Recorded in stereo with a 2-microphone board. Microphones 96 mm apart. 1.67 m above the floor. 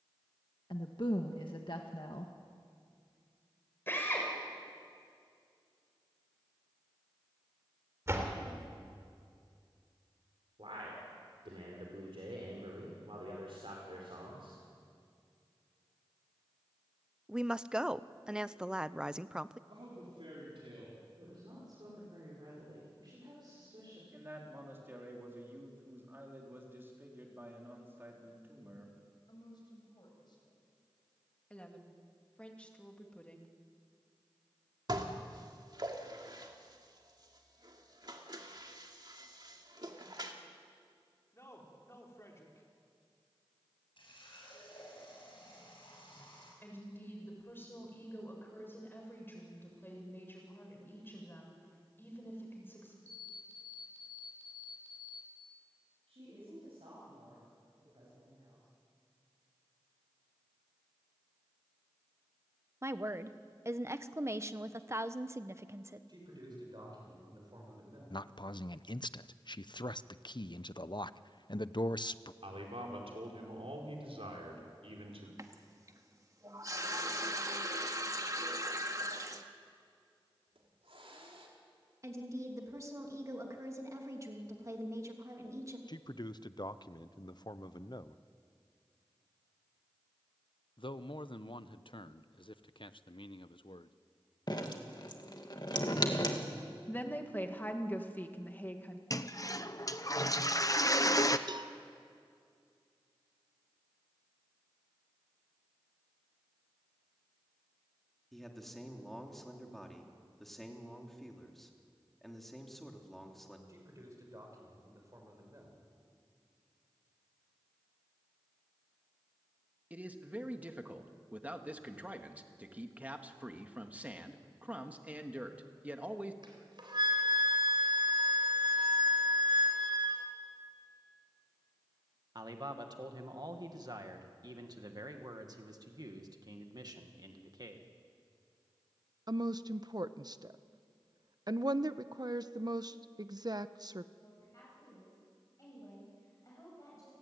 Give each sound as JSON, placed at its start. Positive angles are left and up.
{"t": 0.7, "sound": "a woman speaking", "side_deg": 55, "distance_m": 1.4}
{"t": 3.9, "sound": "a drill", "side_deg": 25, "distance_m": 5.5}
{"t": 8.1, "sound": "a door slam", "side_deg": -30, "distance_m": 3.5}
{"t": 10.6, "sound": "a man speaking", "side_deg": -70, "distance_m": 4.0}
{"t": 17.3, "sound": "a woman speaking", "side_deg": -10, "distance_m": 0.7}
{"t": 19.7, "sound": "a man speaking", "side_deg": -70, "distance_m": 5.5}
{"t": 21.2, "sound": "a woman speaking", "side_deg": -50, "distance_m": 6.5}
{"t": 24.1, "sound": "a man speaking", "side_deg": -25, "distance_m": 4.0}
{"t": 29.3, "sound": "a woman speaking", "side_deg": 50, "distance_m": 8.0}
{"t": 31.5, "sound": "a woman speaking", "side_deg": 15, "distance_m": 3.0}
{"t": 34.9, "sound": "dishes clattering", "side_deg": -50, "distance_m": 2.5}
{"t": 41.3, "sound": "a man speaking", "side_deg": 30, "distance_m": 4.5}
{"t": 44.0, "sound": "a running tap", "side_deg": 65, "distance_m": 8.0}
{"t": 46.6, "sound": "a woman speaking", "side_deg": 20, "distance_m": 7.0}
{"t": 53.1, "sound": "an alarm", "side_deg": 85, "distance_m": 8.0}
{"t": 56.1, "sound": "a woman speaking", "side_deg": -80, "distance_m": 9.0}
{"t": 62.8, "sound": "a woman speaking", "side_deg": -30, "distance_m": 1.0}
{"t": 66.1, "sound": "a man speaking", "side_deg": -50, "distance_m": 8.0}
{"t": 68.1, "sound": "a man speaking", "side_deg": 55, "distance_m": 0.6}
{"t": 72.4, "sound": "a man speaking", "side_deg": -85, "distance_m": 5.0}
{"t": 75.4, "sound": "a running tap", "side_deg": -35, "distance_m": 1.5}
{"t": 80.5, "sound": "a hiss", "side_deg": -80, "distance_m": 3.5}
{"t": 82.0, "sound": "a woman speaking", "side_deg": -35, "distance_m": 3.0}
{"t": 85.9, "sound": "a man speaking", "side_deg": 50, "distance_m": 0.8}
{"t": 90.8, "sound": "a man speaking", "side_deg": 60, "distance_m": 0.8}
{"t": 94.5, "sound": "dripping", "side_deg": 45, "distance_m": 2.0}
{"t": 96.9, "sound": "a woman speaking", "side_deg": 20, "distance_m": 2.0}
{"t": 99.1, "sound": "a toilet flushing", "side_deg": 35, "distance_m": 0.9}
{"t": 101.5, "sound": "a cowbell", "side_deg": -50, "distance_m": 0.7}
{"t": 108.3, "sound": "a man speaking", "side_deg": 5, "distance_m": 3.0}
{"t": 113.7, "sound": "a man speaking", "side_deg": -35, "distance_m": 5.5}
{"t": 119.9, "sound": "a man speaking", "side_deg": -15, "distance_m": 1.8}
{"t": 126.4, "sound": "a flute", "side_deg": -55, "distance_m": 4.0}
{"t": 132.3, "sound": "a man speaking", "side_deg": -45, "distance_m": 2.0}
{"t": 139.3, "sound": "a woman speaking", "side_deg": -45, "distance_m": 0.8}
{"t": 144.2, "sound": "a woman speaking", "side_deg": 35, "distance_m": 9.5}